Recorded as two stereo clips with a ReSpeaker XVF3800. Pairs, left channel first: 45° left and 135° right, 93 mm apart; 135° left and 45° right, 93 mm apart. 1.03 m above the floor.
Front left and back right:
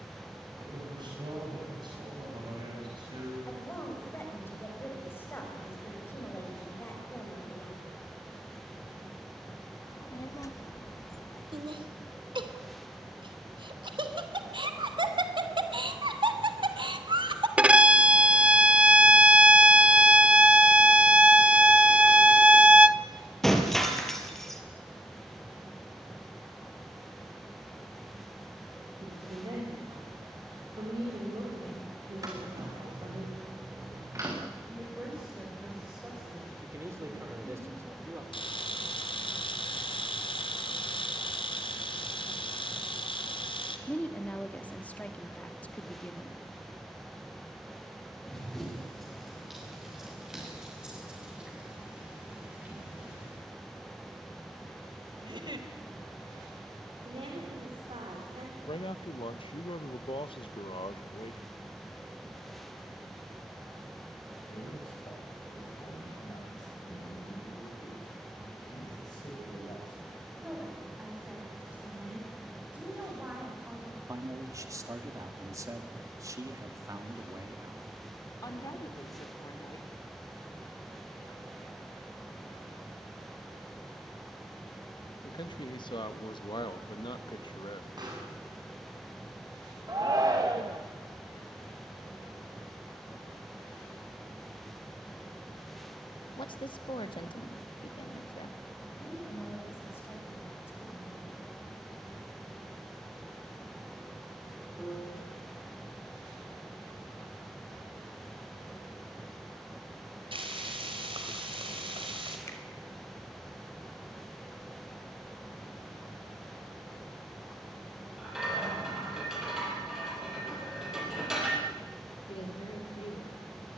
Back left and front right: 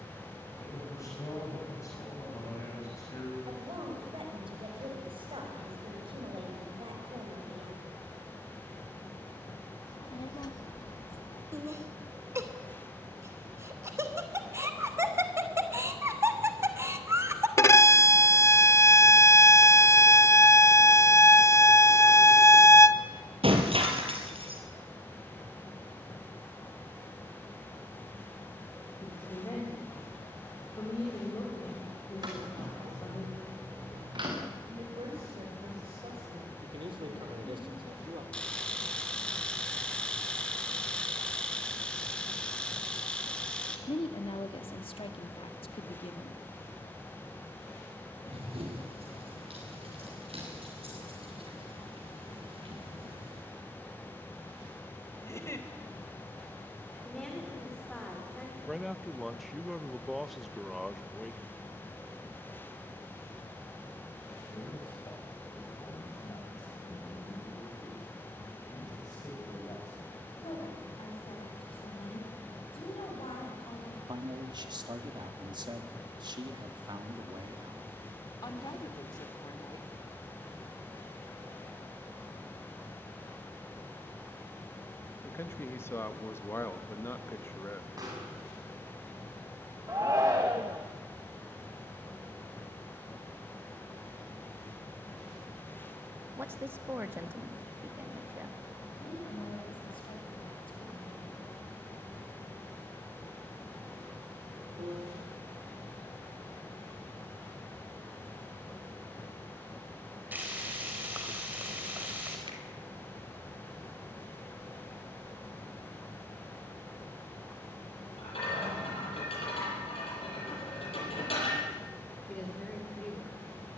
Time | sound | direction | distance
0.6 | a man speaking | 170° right | 6.5 m
3.5 | a woman speaking | 20° right | 5.5 m
9.9 | a child speaking | 95° left | 0.8 m
11.5 | laughter | 105° right | 2.5 m
17.6 | a violin | 160° left | 0.7 m
23.4 | breaking glass | 40° right | 3.5 m
29.0 | a woman speaking | 170° right | 5 m
32.2 | footsteps | 85° right | 5 m
34.7 | a woman speaking | 65° right | 5.5 m
36.6 | a man speaking | 75° right | 3 m
38.3 | a camera shutter | 55° left | 2.5 m
43.9 | a woman speaking | 120° left | 1.9 m
48.2 | running footsteps | 40° right | 8.5 m
55.2 | a giggle | 165° right | 2 m
57.0 | a woman speaking | 140° right | 3.5 m
58.7 | a man speaking | 45° left | 0.8 m
64.5 | a man speaking | 90° left | 4.5 m
70.4 | a woman speaking | 155° left | 8.5 m
74.1 | a man speaking | 80° right | 2 m
78.4 | a woman speaking | 95° left | 3 m
85.2 | a man speaking | 70° left | 1.4 m
88.0 | a pop | 95° right | 7 m
89.9 | a shout | 95° right | 1.6 m
96.4 | a woman speaking | 20° left | 1.8 m
99.0 | a woman speaking | 110° left | 7 m
104.8 | a piano | 35° right | 4 m
110.3 | frying | 115° right | 3.5 m
112.5 | a finger snap | 15° right | 4 m
118.2 | a rattle | 140° left | 9 m
122.3 | a woman speaking | 55° left | 4 m